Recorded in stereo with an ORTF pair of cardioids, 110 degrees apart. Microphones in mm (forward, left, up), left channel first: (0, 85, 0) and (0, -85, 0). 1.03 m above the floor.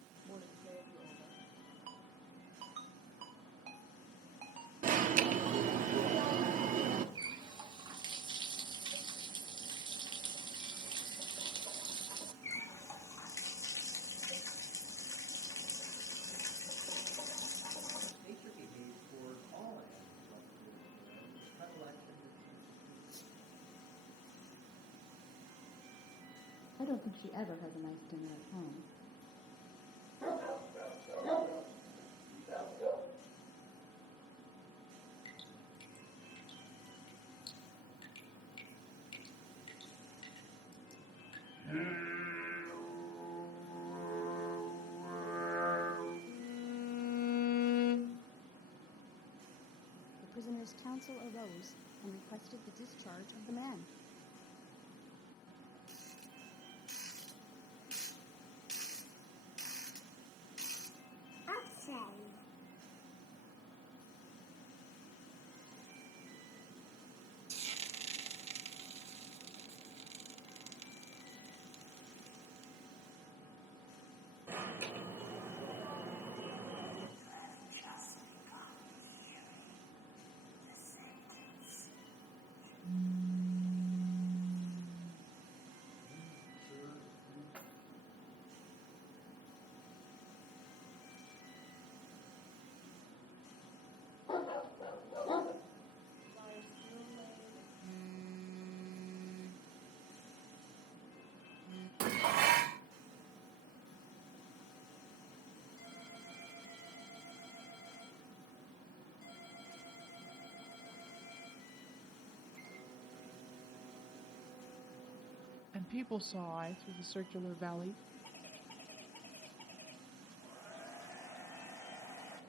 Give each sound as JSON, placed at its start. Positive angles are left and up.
{"t": 0.2, "sound": "a woman speaking", "azimuth_deg": -40, "distance_m": 1.6}
{"t": 1.9, "sound": "a ringtone", "azimuth_deg": -50, "distance_m": 1.9}
{"t": 4.8, "sound": "an alarm", "azimuth_deg": -50, "distance_m": 1.4}
{"t": 7.2, "sound": "a running tap", "azimuth_deg": -25, "distance_m": 0.9}
{"t": 12.4, "sound": "a running tap", "azimuth_deg": 15, "distance_m": 1.1}
{"t": 18.2, "sound": "a man speaking", "azimuth_deg": -60, "distance_m": 4.5}
{"t": 23.1, "sound": "a squeak", "azimuth_deg": 20, "distance_m": 7.0}
{"t": 26.8, "sound": "a woman speaking", "azimuth_deg": 25, "distance_m": 1.1}
{"t": 30.2, "sound": "a dog barking", "azimuth_deg": 5, "distance_m": 6.5}
{"t": 35.2, "sound": "dripping", "azimuth_deg": 30, "distance_m": 7.0}
{"t": 41.6, "sound": "singing", "azimuth_deg": 10, "distance_m": 6.0}
{"t": 46.3, "sound": "a violin", "azimuth_deg": 70, "distance_m": 0.9}
{"t": 50.2, "sound": "a woman speaking", "azimuth_deg": 20, "distance_m": 0.7}
{"t": 55.9, "sound": "a rattle", "azimuth_deg": 5, "distance_m": 7.5}
{"t": 61.5, "sound": "a child speaking", "azimuth_deg": 15, "distance_m": 0.6}
{"t": 67.5, "sound": "frying", "azimuth_deg": -40, "distance_m": 1.3}
{"t": 74.5, "sound": "an alarm", "azimuth_deg": -15, "distance_m": 3.5}
{"t": 77.2, "sound": "whispering", "azimuth_deg": 15, "distance_m": 9.0}
{"t": 82.8, "sound": "a pop", "azimuth_deg": -15, "distance_m": 6.0}
{"t": 86.0, "sound": "a man speaking", "azimuth_deg": 30, "distance_m": 5.5}
{"t": 87.5, "sound": "keys jangling", "azimuth_deg": -5, "distance_m": 1.6}
{"t": 94.3, "sound": "a dog barking", "azimuth_deg": 30, "distance_m": 1.3}
{"t": 96.2, "sound": "a woman speaking", "azimuth_deg": -30, "distance_m": 5.5}
{"t": 97.8, "sound": "a phone buzzing", "azimuth_deg": -65, "distance_m": 0.7}
{"t": 102.0, "sound": "dishes clattering", "azimuth_deg": -65, "distance_m": 0.6}
{"t": 105.8, "sound": "a ringtone", "azimuth_deg": 60, "distance_m": 7.5}
{"t": 112.5, "sound": "a microwave", "azimuth_deg": -60, "distance_m": 5.0}
{"t": 115.7, "sound": "a woman speaking", "azimuth_deg": -5, "distance_m": 0.5}
{"t": 118.2, "sound": "a bird", "azimuth_deg": 10, "distance_m": 2.0}
{"t": 120.3, "sound": "a hair dryer", "azimuth_deg": 15, "distance_m": 7.5}